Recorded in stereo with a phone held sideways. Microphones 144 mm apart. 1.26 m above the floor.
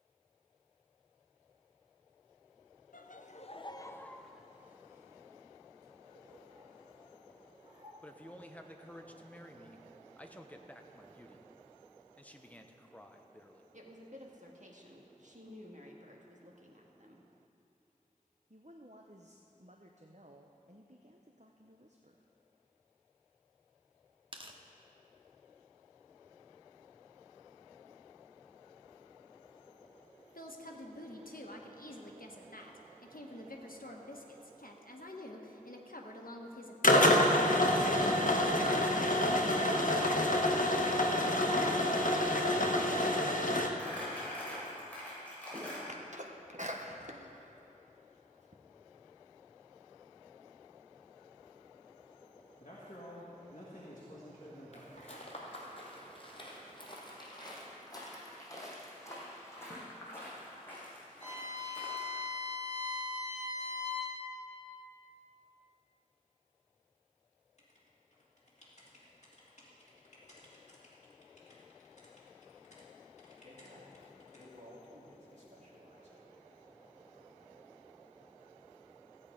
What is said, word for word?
But if you only have the courage to marry me, I shall get back my beauty. And she began to cry bitterly. It was a bit of flirtation. She knew Mary Burge was looking at them. He wouldn't want his mother to know, and he began to talk in a whisper. Bill's coveted booty, too. I could easily guess at that. It came from the Vicar's store of biscuits, kept, as I knew, in a cupboard along with his... After all, nothing is pleasanter than that.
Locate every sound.
2.9 s laughter: 70° left (ahead or behind), 0.8 m; by 7.9 s 35° right (ahead or behind), 3.5 m
8.0 s a man speaking: 10° left (ahead or behind), 0.8 m
13.7 s a woman speaking: 60° right (ahead or behind), 1.6 m
18.5 s a woman speaking: 55° right (ahead or behind), 0.7 m
24.3 s tearing paper: 35° right (ahead or behind), 0.8 m
30.4 s a woman speaking: 85° left, 1.2 m
36.8 s a drill: 70° left (ahead or behind), 1.0 m
43.8 s crumpling: 10° left (ahead or behind), 4 m
45.9 s a sneeze: 55° right (ahead or behind), 1.1 m
52.6 s a man speaking: 60° left (ahead or behind), 1.8 m
54.7 s footsteps: 50° left (ahead or behind), 2 m; by 62.1 s 10° left (ahead or behind), 4.5 m
61.2 s a violin: 50° left (ahead or behind), 5 m
67.6 s writing: 55° left (ahead or behind), 2.5 m
73.4 s a man speaking: 55° right (ahead or behind), 3 m